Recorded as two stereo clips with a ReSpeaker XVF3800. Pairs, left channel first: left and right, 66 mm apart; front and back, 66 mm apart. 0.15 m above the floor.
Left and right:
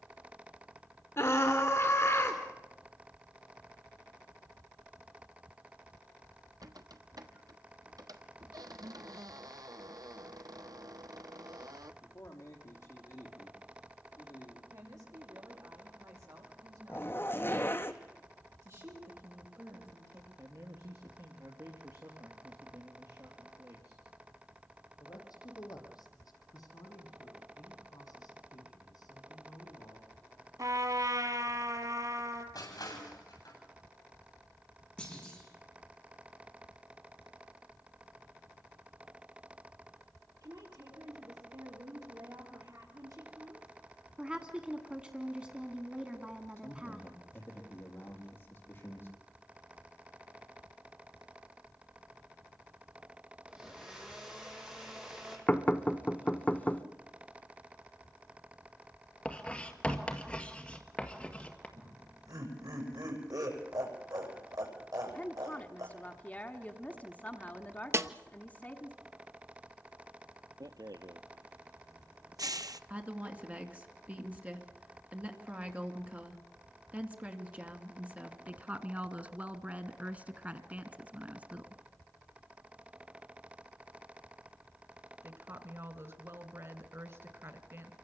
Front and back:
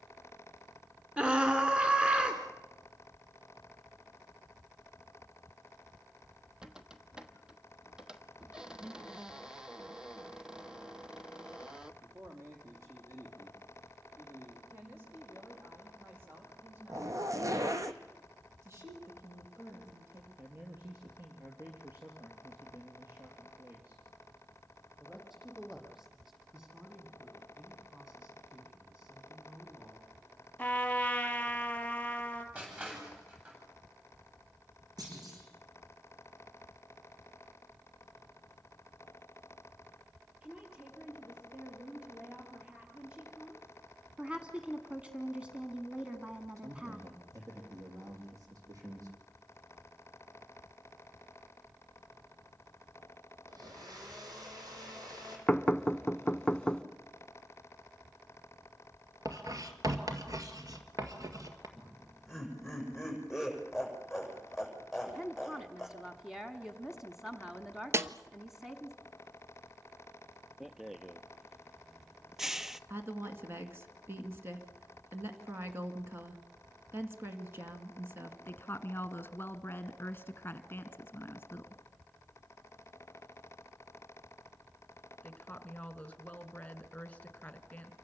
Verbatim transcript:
Before a man can achieve anything, even in... Can this be really I, myself, who's now? To shoot the king of birds and take... Have never teased the king. Have braved your suffering since you've been in this shocking place. The rights to the letters text does not include any process of thinking the simple known law. Can I take her into the spare room to let off her hat when she comes? Perhaps we can approach their understanding later by another path. Evidently aroused his suspicions. Depend upon it, Mister LaPierre, you've missed him somehow in the darkness, and he's safe and... What did I do? Add the whites of eggs, beaten stiff, and let fry a golden colour. Then spread with jam and serve. They taught me all those well-bred aristocratic dances when I was little. They taught me all those well-bred aristocratic dances.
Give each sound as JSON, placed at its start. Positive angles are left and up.
{"t": 1.2, "sound": "a scream", "azimuth_deg": 110, "distance_m": 1.9}
{"t": 6.6, "sound": "a squeak", "azimuth_deg": -100, "distance_m": 1.1}
{"t": 12.0, "sound": "a man speaking", "azimuth_deg": 135, "distance_m": 5.0}
{"t": 14.7, "sound": "a woman speaking", "azimuth_deg": -120, "distance_m": 7.0}
{"t": 16.9, "sound": "a zipper", "azimuth_deg": 145, "distance_m": 1.5}
{"t": 18.6, "sound": "a woman speaking", "azimuth_deg": -130, "distance_m": 6.0}
{"t": 20.4, "sound": "a man speaking", "azimuth_deg": -130, "distance_m": 3.0}
{"t": 25.0, "sound": "a man speaking", "azimuth_deg": 95, "distance_m": 6.5}
{"t": 26.5, "sound": "a man speaking", "azimuth_deg": 105, "distance_m": 6.5}
{"t": 30.6, "sound": "a trumpet", "azimuth_deg": -70, "distance_m": 2.5}
{"t": 32.5, "sound": "crushing", "azimuth_deg": 110, "distance_m": 8.0}
{"t": 35.0, "sound": "a clunk", "azimuth_deg": 165, "distance_m": 8.0}
{"t": 40.4, "sound": "a woman speaking", "azimuth_deg": -105, "distance_m": 4.5}
{"t": 44.2, "sound": "a woman speaking", "azimuth_deg": -135, "distance_m": 1.6}
{"t": 46.6, "sound": "a man speaking", "azimuth_deg": 150, "distance_m": 6.5}
{"t": 53.5, "sound": "a blender", "azimuth_deg": -170, "distance_m": 5.0}
{"t": 55.5, "sound": "knocking", "azimuth_deg": 55, "distance_m": 0.8}
{"t": 59.2, "sound": "writing", "azimuth_deg": 165, "distance_m": 1.8}
{"t": 61.8, "sound": "laughter", "azimuth_deg": -95, "distance_m": 8.0}
{"t": 65.1, "sound": "a woman speaking", "azimuth_deg": 105, "distance_m": 1.1}
{"t": 67.9, "sound": "a snare drum", "azimuth_deg": -135, "distance_m": 0.8}
{"t": 70.6, "sound": "a rattle", "azimuth_deg": -95, "distance_m": 0.8}
{"t": 72.9, "sound": "a woman speaking", "azimuth_deg": -145, "distance_m": 2.0}
{"t": 78.5, "sound": "a woman speaking", "azimuth_deg": -35, "distance_m": 1.4}
{"t": 85.2, "sound": "a woman speaking", "azimuth_deg": -60, "distance_m": 1.5}